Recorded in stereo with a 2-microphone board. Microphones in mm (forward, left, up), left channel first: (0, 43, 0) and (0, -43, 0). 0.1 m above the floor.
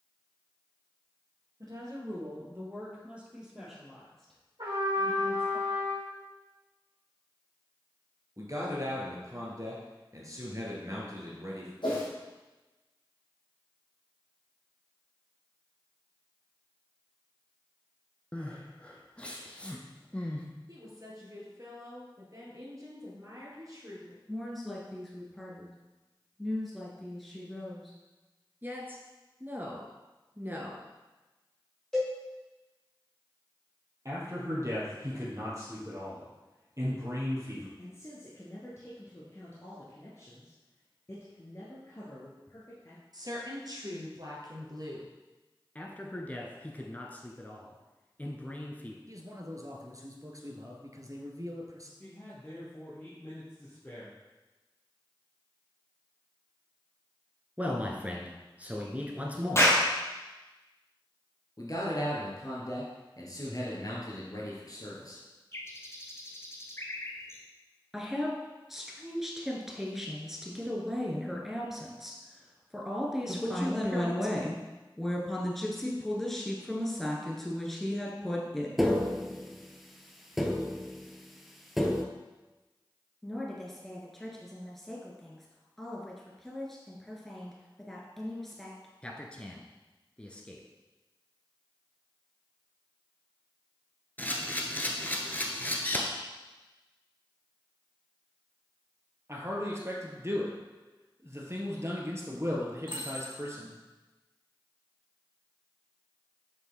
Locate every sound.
1.6 s a woman speaking: 45° right (ahead or behind), 2.5 m; by 5.6 s 15° left (ahead or behind), 4.5 m
4.6 s a trumpet: 60° right (ahead or behind), 2.5 m
8.4 s a man speaking: 40° right (ahead or behind), 2 m
11.8 s a whoosh: 70° left (ahead or behind), 3 m
18.3 s crying: 15° left (ahead or behind), 1.2 m
20.7 s a woman speaking: 45° right (ahead or behind), 2.5 m
24.3 s a woman speaking: centre (ahead or behind), 1.6 m
28.6 s a woman speaking: 25° right (ahead or behind), 1.3 m
31.9 s a cowbell: 5° left (ahead or behind), 4 m
34.0 s a man speaking: 40° right (ahead or behind), 3.5 m
37.8 s a man speaking: 35° left (ahead or behind), 1.6 m
43.1 s a woman speaking: 50° right (ahead or behind), 2 m
45.8 s a man speaking: 20° left (ahead or behind), 1.1 m
49.1 s a man speaking: 40° right (ahead or behind), 1.4 m
52.0 s a man speaking: 20° left (ahead or behind), 2.5 m
57.6 s a man speaking: 20° right (ahead or behind), 1.3 m
59.5 s a clap: 30° left (ahead or behind), 2.5 m
61.6 s a man speaking: 45° left (ahead or behind), 2.5 m
65.5 s a bird: 30° left (ahead or behind), 1.2 m
67.9 s a woman speaking: 5° right (ahead or behind), 1.4 m
73.3 s a woman speaking: 5° left (ahead or behind), 1.4 m
78.8 s tapping: centre (ahead or behind), 0.7 m
83.2 s a woman speaking: 5° left (ahead or behind), 1.9 m
89.0 s a man speaking: 10° left (ahead or behind), 1.1 m
94.2 s a camera shutter: 20° left (ahead or behind), 1.2 m
99.3 s a man speaking: 30° right (ahead or behind), 1.7 m
102.9 s a dropped coin: 75° right (ahead or behind), 2 m